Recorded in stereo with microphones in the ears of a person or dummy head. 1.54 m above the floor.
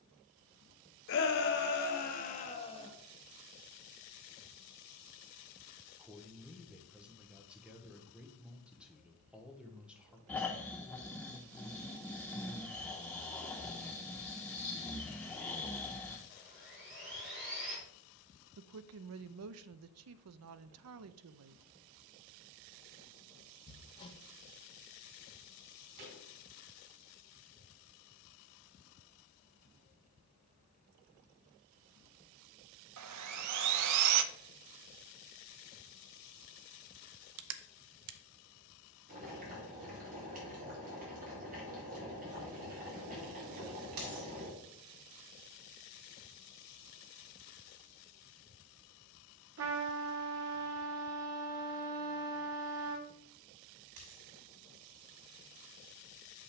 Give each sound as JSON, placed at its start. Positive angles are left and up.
{"t": 1.1, "sound": "a shout", "side_deg": 65, "distance_m": 2.5}
{"t": 6.0, "sound": "a man speaking", "side_deg": 0, "distance_m": 1.0}
{"t": 10.3, "sound": "snoring", "side_deg": 5, "distance_m": 0.7}
{"t": 16.3, "sound": "sawing", "side_deg": -40, "distance_m": 5.5}
{"t": 18.6, "sound": "a woman speaking", "side_deg": -75, "distance_m": 0.5}
{"t": 23.7, "sound": "hammering", "side_deg": 25, "distance_m": 1.2}
{"t": 26.0, "sound": "a thud", "side_deg": -40, "distance_m": 2.0}
{"t": 33.0, "sound": "sawing", "side_deg": -85, "distance_m": 0.6}
{"t": 37.4, "sound": "crushing", "side_deg": -80, "distance_m": 0.8}
{"t": 39.1, "sound": "boiling", "side_deg": -35, "distance_m": 3.5}
{"t": 44.0, "sound": "a dropped coin", "side_deg": -65, "distance_m": 2.5}
{"t": 49.6, "sound": "a trumpet", "side_deg": -60, "distance_m": 1.6}
{"t": 54.0, "sound": "a dropped coin", "side_deg": -60, "distance_m": 2.5}